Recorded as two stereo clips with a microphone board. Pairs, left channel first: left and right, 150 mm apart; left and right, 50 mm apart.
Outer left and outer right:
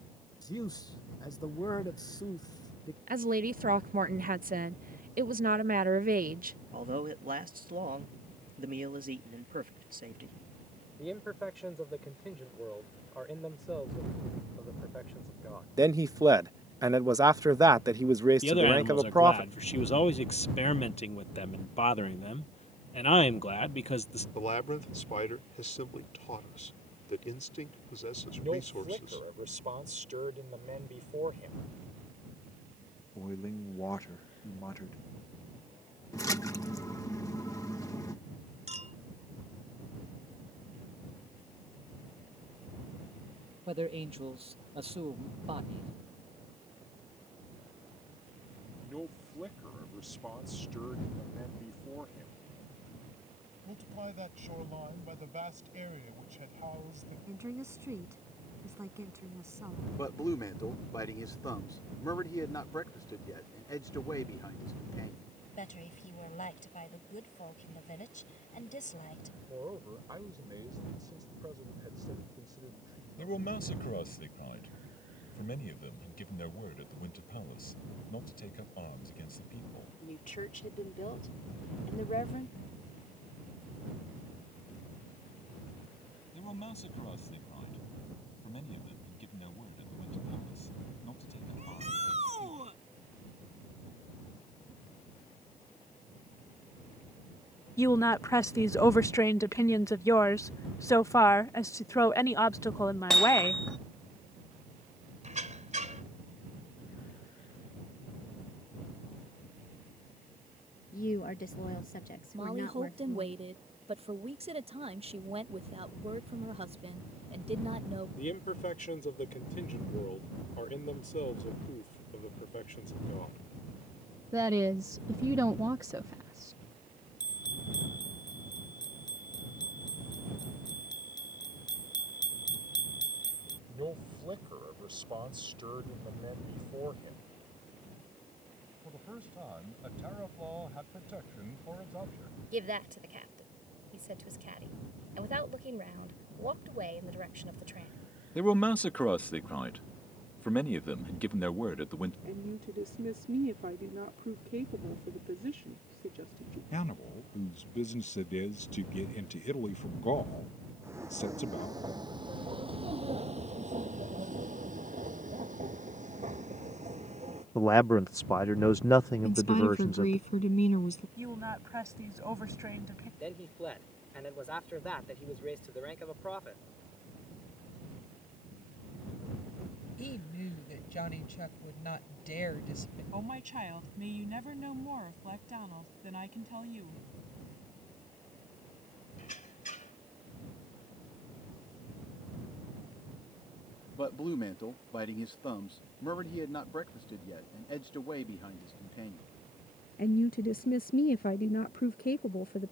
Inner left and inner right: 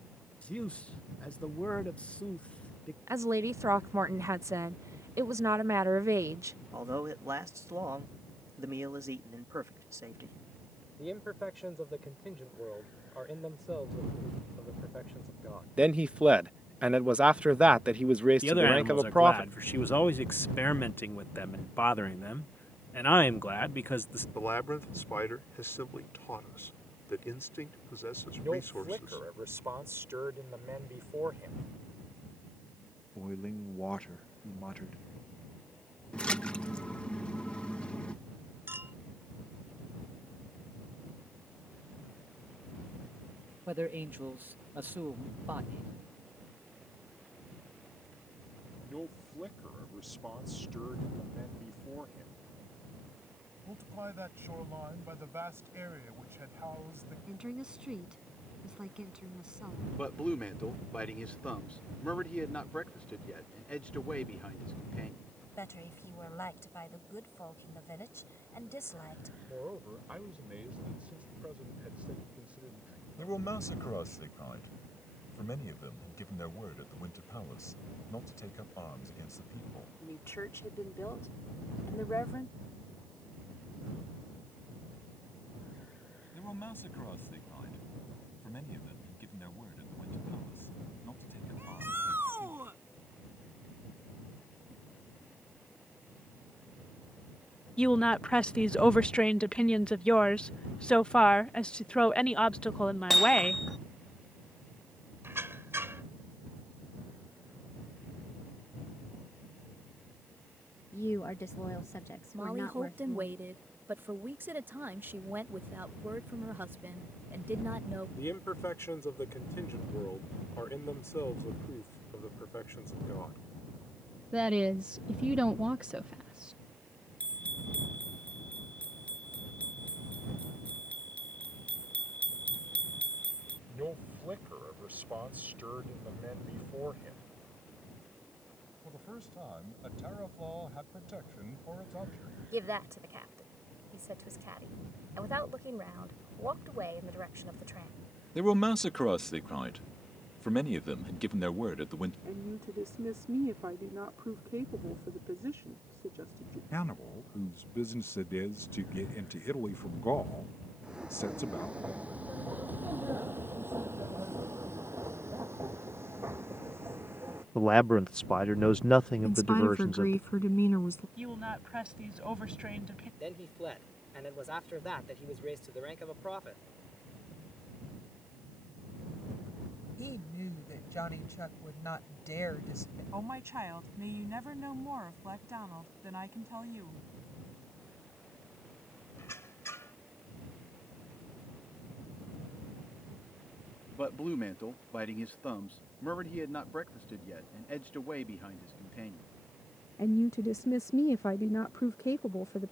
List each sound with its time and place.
0.4 s a man speaking: 25° left (ahead or behind)
3.1 s a woman speaking: 70° right (ahead or behind)
6.7 s a man speaking: 70° right (ahead or behind)
11.0 s a man speaking: centre (ahead or behind)
15.8 s a man speaking: 25° right (ahead or behind)
18.4 s a man speaking: 45° left (ahead or behind)
24.4 s a man speaking: 50° left (ahead or behind)
28.4 s a man speaking: 55° right (ahead or behind)
33.1 s a man speaking: 20° left (ahead or behind)
36.1 s a splash: 20° left (ahead or behind)
38.7 s a clink: 50° right (ahead or behind)
43.7 s a man speaking: 40° right (ahead or behind)
48.8 s a man speaking: centre (ahead or behind)
53.6 s a man speaking: 55° right (ahead or behind)
57.3 s a woman speaking: 20° right (ahead or behind)
59.9 s a man speaking: 25° left (ahead or behind)
65.6 s a woman speaking: 60° left (ahead or behind)
69.5 s a man speaking: 25° right (ahead or behind)
73.2 s a man speaking: 80° left
80.0 s a woman speaking: 60° left (ahead or behind)
86.3 s a man speaking: 45° left (ahead or behind)
91.6 s a shout: 45° right (ahead or behind)
97.8 s a woman speaking: 20° left (ahead or behind)
103.1 s hammering: 5° left (ahead or behind)
105.2 s a squeak: 55° right (ahead or behind)
110.9 s a woman speaking: 65° left (ahead or behind)
112.3 s a woman speaking: 40° right (ahead or behind)
118.2 s a man speaking: 60° left (ahead or behind)
124.3 s a woman speaking: 20° right (ahead or behind)
127.2 s a bell: 30° left (ahead or behind)
133.7 s a man speaking: 30° right (ahead or behind)
138.8 s a man speaking: 10° right (ahead or behind)
142.5 s a woman speaking: 65° right (ahead or behind)
148.3 s a man speaking: 10° left (ahead or behind)
152.2 s a woman speaking: 75° right (ahead or behind)
156.7 s a man speaking: 50° left (ahead or behind)
160.8 s footsteps: 15° right (ahead or behind); by 167.4 s 45° right (ahead or behind)
167.6 s a man speaking: 20° left (ahead or behind)
169.2 s a woman speaking: 50° left (ahead or behind)
171.2 s a woman speaking: 20° right (ahead or behind)
173.2 s a man speaking: 10° left (ahead or behind)
180.0 s a woman speaking: 70° left (ahead or behind)
183.1 s a woman speaking: 55° right (ahead or behind)
189.2 s a squeak: 60° left (ahead or behind)
193.9 s a man speaking: 30° left (ahead or behind)
200.0 s a woman speaking: 75° left (ahead or behind)